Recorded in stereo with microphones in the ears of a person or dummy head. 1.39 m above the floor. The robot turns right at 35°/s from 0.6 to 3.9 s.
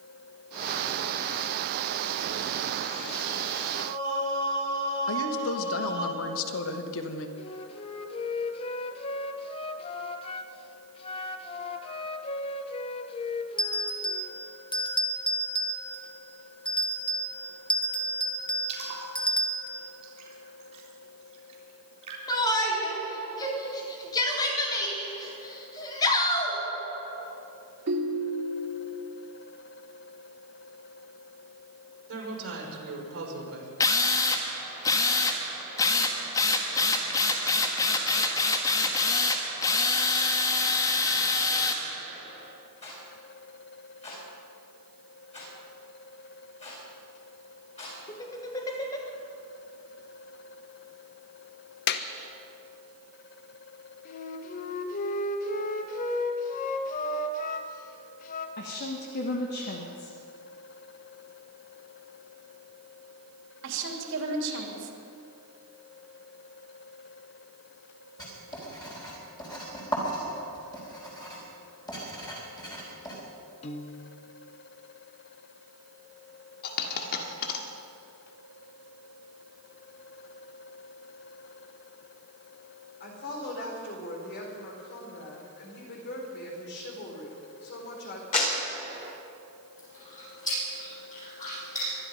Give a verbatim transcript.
I used those dial numberings Toda had given me. Several times we were puzzled by I shouldn't give him a chance. I shouldn't give him a chance. I followed afterward the Emperor Conrad, and he begirt me of his chivalry, so much I...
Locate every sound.
3.7 s singing: 50° right (ahead or behind), 5 m; by 6.1 s 45° right (ahead or behind), 5 m
5.1 s a woman speaking: 80° left, 1.2 m
7.4 s a flute: 35° left (ahead or behind), 0.9 m
13.6 s a bell: 25° left (ahead or behind), 1.1 m
18.7 s a splash: 35° right (ahead or behind), 3.5 m
22.3 s a shout: 25° left (ahead or behind), 4 m
27.9 s a ringtone: 60° right (ahead or behind), 2.5 m
32.1 s a woman speaking: 75° right (ahead or behind), 5.5 m
33.8 s a drill: 20° left (ahead or behind), 1.5 m
42.8 s a rattle: 40° left (ahead or behind), 6 m
48.1 s laughter: 20° left (ahead or behind), 1.3 m
51.9 s a clap: 60° left (ahead or behind), 0.7 m
54.0 s a flute: 50° left (ahead or behind), 1.3 m
58.6 s a woman speaking: 60° left (ahead or behind), 1.3 m
63.6 s a woman speaking: 70° right (ahead or behind), 3 m
68.2 s writing: 25° left (ahead or behind), 4 m
73.6 s a piano: 40° left (ahead or behind), 0.9 m
76.6 s a dropped coin: 55° left (ahead or behind), 1.5 m
83.0 s a woman speaking: 60° left (ahead or behind), 4 m
88.3 s a clap: 45° left (ahead or behind), 5 m
89.8 s chewing: 45° left (ahead or behind), 7.5 m